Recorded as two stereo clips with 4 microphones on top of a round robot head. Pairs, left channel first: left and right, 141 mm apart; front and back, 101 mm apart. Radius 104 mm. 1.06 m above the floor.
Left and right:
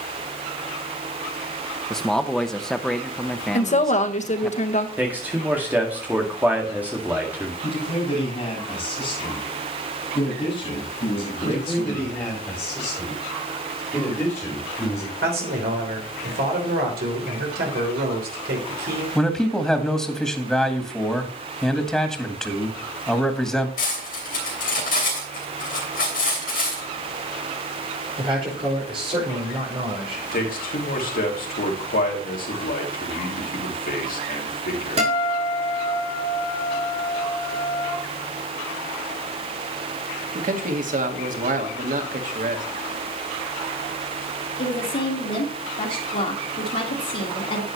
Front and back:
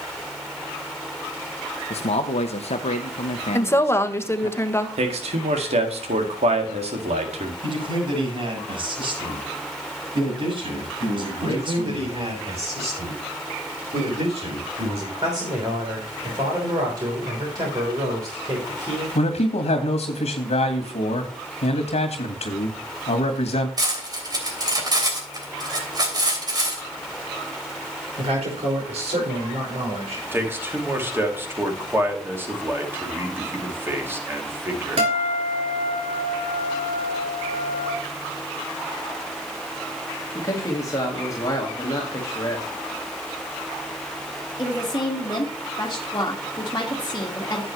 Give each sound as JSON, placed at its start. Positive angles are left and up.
{"t": 1.9, "sound": "a man speaking", "azimuth_deg": 5, "distance_m": 0.8}
{"t": 3.5, "sound": "a woman speaking", "azimuth_deg": 65, "distance_m": 1.4}
{"t": 5.0, "sound": "a man speaking", "azimuth_deg": -170, "distance_m": 1.9}
{"t": 7.6, "sound": "a man speaking", "azimuth_deg": 150, "distance_m": 7.0}
{"t": 11.4, "sound": "a man speaking", "azimuth_deg": 170, "distance_m": 4.5}
{"t": 15.2, "sound": "a man speaking", "azimuth_deg": -115, "distance_m": 3.5}
{"t": 19.1, "sound": "a man speaking", "azimuth_deg": 5, "distance_m": 1.6}
{"t": 23.8, "sound": "cutlery clinking", "azimuth_deg": 135, "distance_m": 3.0}
{"t": 28.2, "sound": "a man speaking", "azimuth_deg": -150, "distance_m": 5.0}
{"t": 30.3, "sound": "a man speaking", "azimuth_deg": 115, "distance_m": 3.0}
{"t": 35.0, "sound": "a guitar", "azimuth_deg": -140, "distance_m": 3.5}
{"t": 40.4, "sound": "a man speaking", "azimuth_deg": -60, "distance_m": 1.8}
{"t": 44.6, "sound": "a woman speaking", "azimuth_deg": 55, "distance_m": 1.8}